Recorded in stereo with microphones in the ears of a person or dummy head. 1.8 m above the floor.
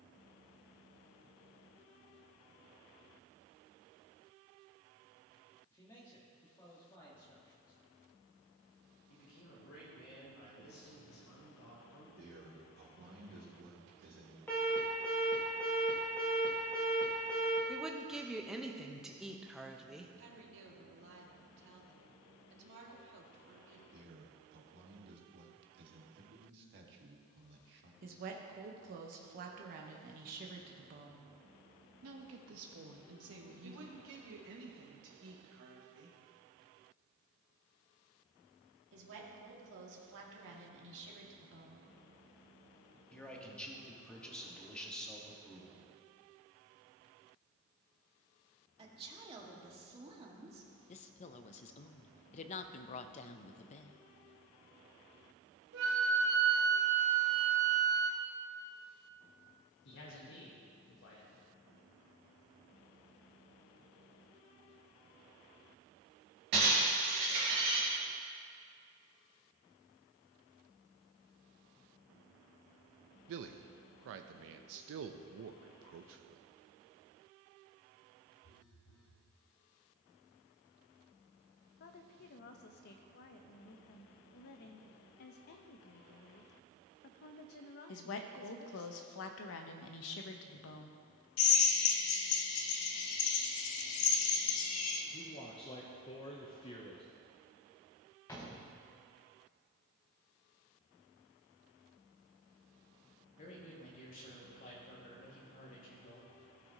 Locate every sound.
5.7 s a man speaking: 20° left (ahead or behind), 1.2 m
9.1 s a man speaking: 75° left (ahead or behind), 3 m
12.2 s a man speaking: 75° right (ahead or behind), 3 m
14.5 s an alarm: 10° left (ahead or behind), 1.9 m
17.7 s a woman speaking: centre (ahead or behind), 0.8 m
20.2 s a woman speaking: 65° right (ahead or behind), 1.7 m
23.9 s a man speaking: 60° right (ahead or behind), 1.5 m
28.0 s a woman speaking: 45° right (ahead or behind), 0.9 m
32.0 s a woman speaking: 75° right (ahead or behind), 1.1 m
33.6 s a woman speaking: 60° right (ahead or behind), 1.4 m
38.9 s a woman speaking: 70° right (ahead or behind), 1.9 m
43.1 s a man speaking: 5° left (ahead or behind), 1.4 m
48.8 s a woman speaking: 30° right (ahead or behind), 1.5 m
50.9 s a woman speaking: 35° left (ahead or behind), 0.5 m
55.7 s a flute: 50° right (ahead or behind), 1.3 m
59.9 s a man speaking: 60° left (ahead or behind), 1.2 m
66.5 s breaking glass: 40° right (ahead or behind), 3 m
73.3 s a man speaking: 65° right (ahead or behind), 0.5 m
78.4 s a phone buzzing: 80° left, 1.3 m
81.8 s a woman speaking: 50° left (ahead or behind), 0.7 m
87.9 s a woman speaking: 65° left (ahead or behind), 0.8 m
91.4 s a drill: 80° left, 0.9 m
95.1 s a man speaking: 25° left (ahead or behind), 0.7 m
98.3 s a door slam: 15° left (ahead or behind), 0.9 m
103.4 s a man speaking: 40° left (ahead or behind), 1.8 m